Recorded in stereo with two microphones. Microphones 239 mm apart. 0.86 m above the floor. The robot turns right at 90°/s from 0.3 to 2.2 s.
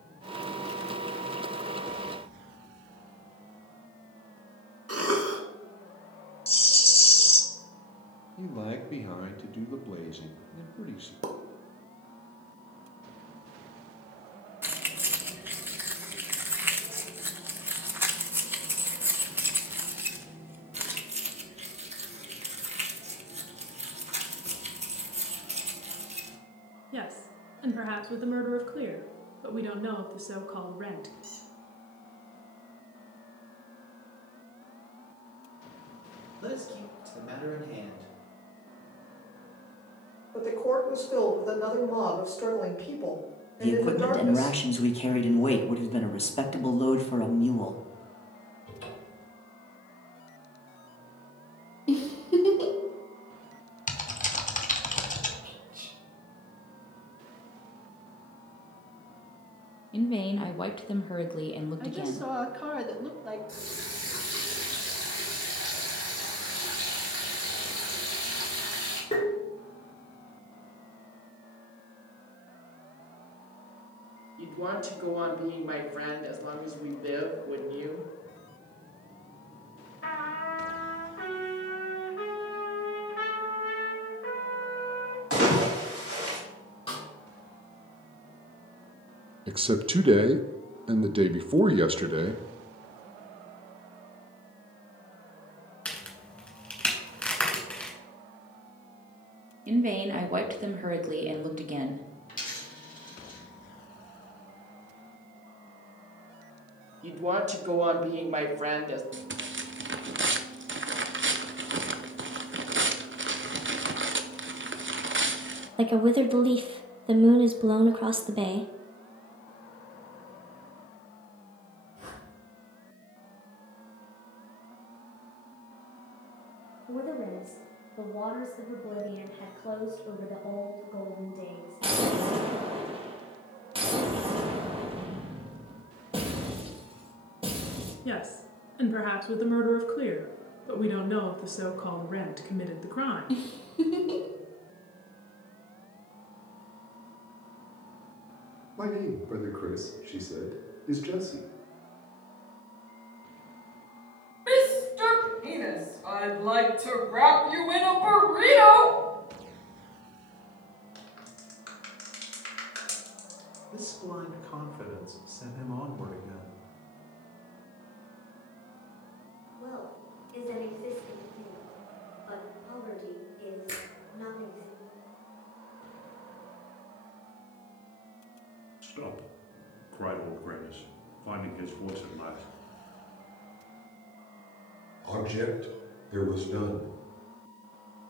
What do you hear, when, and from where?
4.9 s a cough: 70° right (ahead or behind), 1.4 m
6.5 s a rattle: 25° left (ahead or behind), 0.8 m
8.4 s a man speaking: 25° left (ahead or behind), 0.9 m
11.2 s a pop: 55° right (ahead or behind), 0.9 m
14.6 s keys jangling: 10° right (ahead or behind), 0.6 m
20.7 s keys jangling: 25° right (ahead or behind), 0.8 m
26.9 s a woman speaking: 60° right (ahead or behind), 1.0 m
31.2 s a squeak: 40° left (ahead or behind), 2 m
36.4 s a man speaking: 70° right (ahead or behind), 2.5 m
40.3 s a woman speaking: 10° left (ahead or behind), 3.5 m
43.6 s a man speaking: 25° left (ahead or behind), 1.0 m
48.7 s a cupboard door: 60° left (ahead or behind), 2 m
51.9 s a giggle: 25° left (ahead or behind), 1.5 m
53.9 s typing on a keyboard: 30° left (ahead or behind), 0.8 m
55.4 s whispering: 35° right (ahead or behind), 0.7 m
59.9 s a woman speaking: 20° left (ahead or behind), 0.6 m
61.8 s a woman speaking: 5° right (ahead or behind), 1.3 m
63.5 s a running tap: 75° right (ahead or behind), 3 m
69.1 s tapping: 30° left (ahead or behind), 2.5 m
74.4 s a woman speaking: 65° right (ahead or behind), 1.7 m
80.0 s a trumpet: 60° left (ahead or behind), 4 m
85.3 s a splash: 60° right (ahead or behind), 3 m
86.9 s a snare drum: 20° left (ahead or behind), 2.5 m
89.5 s a man speaking: 20° right (ahead or behind), 0.5 m
95.8 s a crack: 5° left (ahead or behind), 1.5 m
99.7 s a woman speaking: 30° right (ahead or behind), 1.1 m
102.3 s a dropped coin: 35° left (ahead or behind), 3 m
107.0 s a woman speaking: 30° right (ahead or behind), 1.1 m
109.1 s tearing paper: 50° right (ahead or behind), 0.5 m
115.8 s a woman speaking: 20° right (ahead or behind), 0.7 m
122.0 s a whoosh: 30° right (ahead or behind), 3 m
126.9 s a woman speaking: 35° left (ahead or behind), 1.1 m
131.8 s an explosion: 20° right (ahead or behind), 0.9 m
138.1 s a woman speaking: 55° left (ahead or behind), 1.0 m
143.3 s a giggle: 25° left (ahead or behind), 1.3 m
148.8 s a man speaking: 10° right (ahead or behind), 1.9 m
154.5 s a shout: 10° right (ahead or behind), 4 m
160.9 s a crack: 65° left (ahead or behind), 2.5 m
163.7 s a man speaking: 10° right (ahead or behind), 2.5 m
169.6 s a woman speaking: 60° left (ahead or behind), 3.5 m
173.7 s a finger snap: 30° left (ahead or behind), 3 m
178.8 s a man speaking: 70° left (ahead or behind), 1.2 m
185.0 s a man speaking: 70° right (ahead or behind), 3 m